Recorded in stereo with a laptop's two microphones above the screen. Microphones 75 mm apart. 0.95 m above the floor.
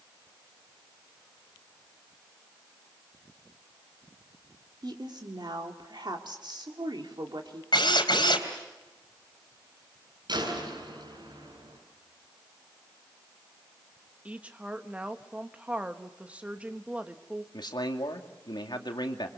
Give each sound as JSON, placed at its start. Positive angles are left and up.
{"t": 4.8, "sound": "a woman speaking", "side_deg": -75, "distance_m": 3.0}
{"t": 7.7, "sound": "a drill", "side_deg": 80, "distance_m": 3.0}
{"t": 10.3, "sound": "a door slam", "side_deg": -70, "distance_m": 8.5}
{"t": 14.2, "sound": "a woman speaking", "side_deg": -15, "distance_m": 1.1}
{"t": 17.5, "sound": "a man speaking", "side_deg": 70, "distance_m": 2.5}